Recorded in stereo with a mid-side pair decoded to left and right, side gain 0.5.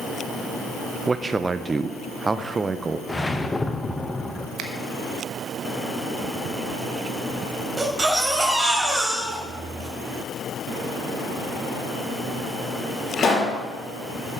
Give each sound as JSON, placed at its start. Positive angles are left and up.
{"t": 1.1, "sound": "a man speaking", "azimuth_deg": -25, "distance_m": 0.6}
{"t": 3.1, "sound": "a whoosh", "azimuth_deg": 15, "distance_m": 0.8}
{"t": 4.6, "sound": "a finger snap", "azimuth_deg": -70, "distance_m": 1.1}
{"t": 7.8, "sound": "a baby crying", "azimuth_deg": -20, "distance_m": 3.0}
{"t": 13.2, "sound": "a pop", "azimuth_deg": 40, "distance_m": 4.5}